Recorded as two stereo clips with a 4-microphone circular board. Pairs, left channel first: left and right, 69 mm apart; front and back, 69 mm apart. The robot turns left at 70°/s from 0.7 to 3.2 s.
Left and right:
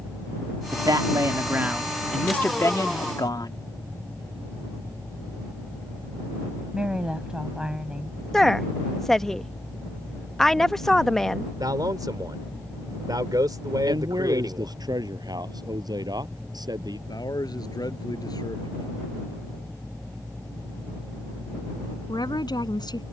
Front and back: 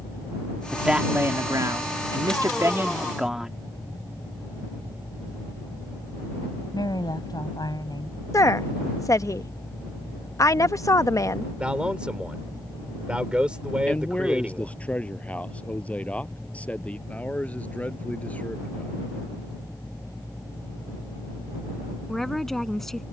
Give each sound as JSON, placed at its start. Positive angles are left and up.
{"t": 0.7, "sound": "a man speaking", "azimuth_deg": -90}
{"t": 6.7, "sound": "a woman speaking", "azimuth_deg": -10}
{"t": 8.3, "sound": "a woman speaking", "azimuth_deg": 10}
{"t": 11.6, "sound": "a man speaking", "azimuth_deg": -105}
{"t": 13.9, "sound": "a man speaking", "azimuth_deg": -70}
{"t": 17.1, "sound": "a man speaking", "azimuth_deg": 70}
{"t": 22.1, "sound": "a woman speaking", "azimuth_deg": 85}